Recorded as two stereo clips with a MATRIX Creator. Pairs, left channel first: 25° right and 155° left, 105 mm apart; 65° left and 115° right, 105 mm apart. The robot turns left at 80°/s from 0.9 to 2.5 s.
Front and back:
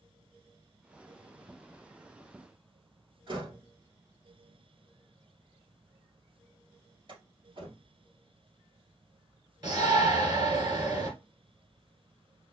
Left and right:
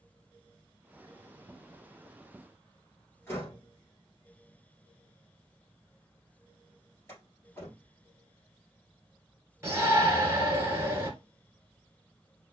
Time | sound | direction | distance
3.3 | a door slam | 130° left | 1.8 m
9.6 | a shout | 170° right | 1.7 m